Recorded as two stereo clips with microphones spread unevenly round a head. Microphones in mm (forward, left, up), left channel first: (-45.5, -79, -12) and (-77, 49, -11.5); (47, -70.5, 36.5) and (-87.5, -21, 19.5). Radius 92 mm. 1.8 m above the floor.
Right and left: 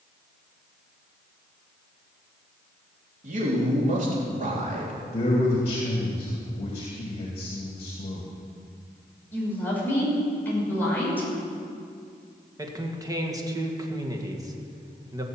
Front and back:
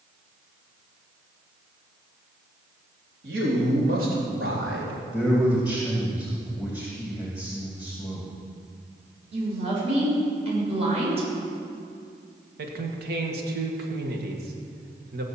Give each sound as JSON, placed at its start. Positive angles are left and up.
{"t": 3.2, "sound": "a man speaking", "azimuth_deg": 125, "distance_m": 3.5}
{"t": 5.1, "sound": "a man speaking", "azimuth_deg": -120, "distance_m": 2.0}
{"t": 9.3, "sound": "a woman speaking", "azimuth_deg": -155, "distance_m": 6.0}
{"t": 12.6, "sound": "a man speaking", "azimuth_deg": 165, "distance_m": 2.0}